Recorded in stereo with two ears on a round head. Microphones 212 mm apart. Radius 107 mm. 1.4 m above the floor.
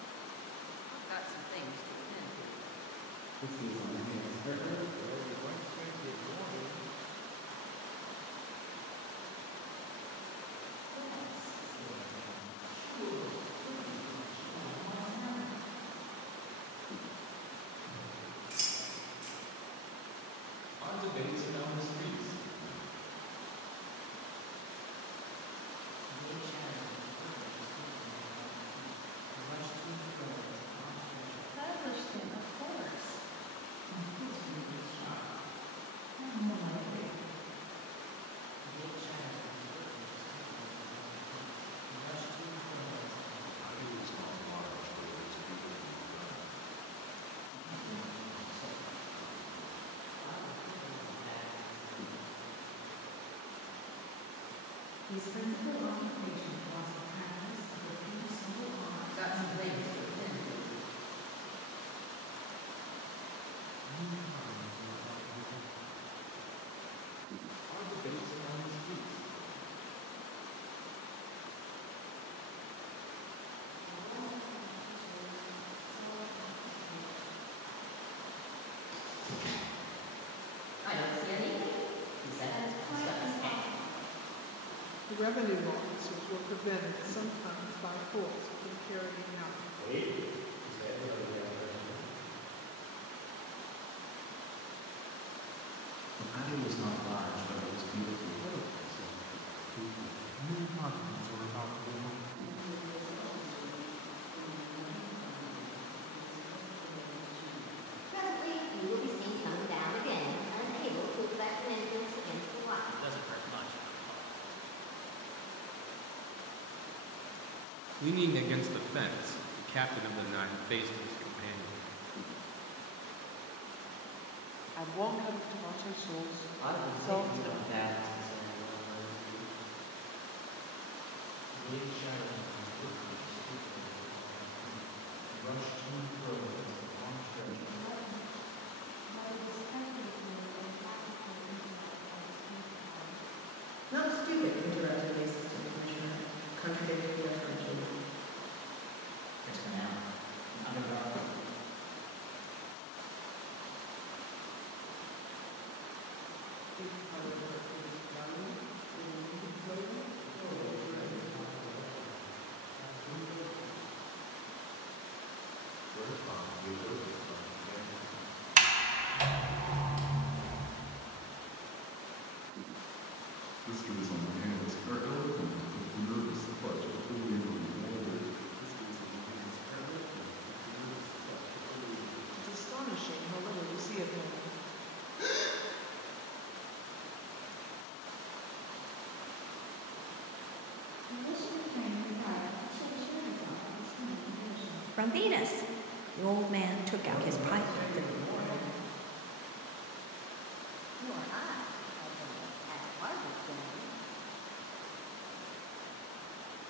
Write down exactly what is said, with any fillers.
I've got some things to attend to. This is on hand. Well, you might spend good morning. On debates around the streets. Published it, of course. It's your big shop. I'm more likely. Big child is working to rush to and fro. I knew it's not large, but it looks beautifully done. His principal occupation was the practice of a few simple arts. Got some things to attend to. New times are about to begin. Our debates around the streets. The world of teachers, so I have to say. I don't see anything. He said that's quite impossible. The revenue officers were prevented sometimes by force from carrying out. Wait, is that what I represent? The patio was not large, but it looks beautifully. I don't think so. The new times are about to begin. And with this officially, bring another pioneer to this great glorious journey. Presently, you will be seen coming down again, unable to effect an entrance against the wall. It doesn't hurt much, I'm told. Leaning against the fence, the captain of the nine faced his companion. And one cup of tomato sauce. I've been thinking about that since I arrived here. The big shadow is working stiffly upon my feet and rushed to and fro as the long stretch of Enlightenment. But it is speculative and practical intellect I speak upon. Not stupid, interrupted the assistant commissioner, contradictory of Frenchie. Personnel and underground. If, however, it is traveling with limited clothing, oh, they shouldn't have to rush now. Have one more thing. Whereupon Theodore took money and handed him. This gaze on the hands are eloquent of the nervous clutch of the wavering elder. This gaze on the hands are eloquent of the nervous clutch of the wavering. It is astonishing how little we see of him. We wish to return your card to show sure result of a smooth conversion. From Venus. The old man took out his pipe. Nor I, Alberta, at Harvard, Joe.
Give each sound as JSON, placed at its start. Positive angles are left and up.
{"t": 0.9, "sound": "a woman speaking", "side_deg": 65, "distance_m": 0.6}
{"t": 3.4, "sound": "a man speaking", "side_deg": 30, "distance_m": 0.7}
{"t": 5.0, "sound": "a man speaking", "side_deg": -35, "distance_m": 0.5}
{"t": 10.9, "sound": "a man speaking", "side_deg": -35, "distance_m": 2.0}
{"t": 17.9, "sound": "scissors", "side_deg": -75, "distance_m": 1.7}
{"t": 20.8, "sound": "a man speaking", "side_deg": -30, "distance_m": 2.5}
{"t": 26.1, "sound": "a man speaking", "side_deg": -75, "distance_m": 1.6}
{"t": 31.6, "sound": "a woman speaking", "side_deg": -5, "distance_m": 1.5}
{"t": 33.9, "sound": "a woman speaking", "side_deg": -85, "distance_m": 1.7}
{"t": 38.6, "sound": "a man speaking", "side_deg": -55, "distance_m": 1.7}
{"t": 43.5, "sound": "a man speaking", "side_deg": 70, "distance_m": 0.8}
{"t": 47.5, "sound": "a man speaking", "side_deg": -85, "distance_m": 1.6}
{"t": 50.2, "sound": "a man speaking", "side_deg": -75, "distance_m": 2.5}
{"t": 55.1, "sound": "a woman speaking", "side_deg": 40, "distance_m": 1.0}
{"t": 59.0, "sound": "a woman speaking", "side_deg": -40, "distance_m": 2.0}
{"t": 63.9, "sound": "a man speaking", "side_deg": -40, "distance_m": 0.5}
{"t": 67.7, "sound": "a man speaking", "side_deg": 30, "distance_m": 0.7}
{"t": 73.8, "sound": "a woman speaking", "side_deg": 40, "distance_m": 1.6}
{"t": 78.9, "sound": "writing", "side_deg": -25, "distance_m": 1.9}
{"t": 80.8, "sound": "a woman speaking", "side_deg": 10, "distance_m": 1.3}
{"t": 82.5, "sound": "a woman speaking", "side_deg": -75, "distance_m": 1.8}
{"t": 85.1, "sound": "a woman speaking", "side_deg": 25, "distance_m": 0.6}
{"t": 89.8, "sound": "a man speaking", "side_deg": -65, "distance_m": 2.5}
{"t": 96.2, "sound": "a man speaking", "side_deg": -5, "distance_m": 1.7}
{"t": 98.4, "sound": "a man speaking", "side_deg": -5, "distance_m": 0.6}
{"t": 100.4, "sound": "a man speaking", "side_deg": -10, "distance_m": 0.9}
{"t": 102.3, "sound": "a woman speaking", "side_deg": -35, "distance_m": 2.5}
{"t": 108.1, "sound": "a woman speaking", "side_deg": 25, "distance_m": 0.7}
{"t": 112.9, "sound": "a man speaking", "side_deg": -70, "distance_m": 0.6}
{"t": 118.0, "sound": "a man speaking", "side_deg": -55, "distance_m": 0.5}
{"t": 124.8, "sound": "a woman speaking", "side_deg": 10, "distance_m": 0.6}
{"t": 126.6, "sound": "a man speaking", "side_deg": -65, "distance_m": 1.6}
{"t": 131.5, "sound": "a man speaking", "side_deg": 25, "distance_m": 2.5}
{"t": 137.7, "sound": "a woman speaking", "side_deg": 85, "distance_m": 1.1}
{"t": 143.9, "sound": "a woman speaking", "side_deg": -25, "distance_m": 1.8}
{"t": 149.4, "sound": "a man speaking", "side_deg": -45, "distance_m": 1.2}
{"t": 151.2, "sound": "a snare drum", "side_deg": 10, "distance_m": 1.1}
{"t": 156.8, "sound": "a woman speaking", "side_deg": -15, "distance_m": 1.1}
{"t": 160.2, "sound": "a man speaking", "side_deg": -50, "distance_m": 2.5}
{"t": 165.9, "sound": "a man speaking", "side_deg": 30, "distance_m": 1.2}
{"t": 168.6, "sound": "a sliding door", "side_deg": -35, "distance_m": 0.7}
{"t": 173.7, "sound": "a man speaking", "side_deg": 0, "distance_m": 1.4}
{"t": 178.6, "sound": "a man speaking", "side_deg": -75, "distance_m": 0.9}
{"t": 182.3, "sound": "a woman speaking", "side_deg": 0, "distance_m": 0.8}
{"t": 185.2, "sound": "a gasp", "side_deg": 45, "distance_m": 0.8}
{"t": 191.1, "sound": "a woman speaking", "side_deg": -55, "distance_m": 1.0}
{"t": 195.0, "sound": "a woman speaking", "side_deg": -40, "distance_m": 0.5}
{"t": 197.0, "sound": "a man speaking", "side_deg": -55, "distance_m": 1.8}
{"t": 201.0, "sound": "a woman speaking", "side_deg": -10, "distance_m": 0.9}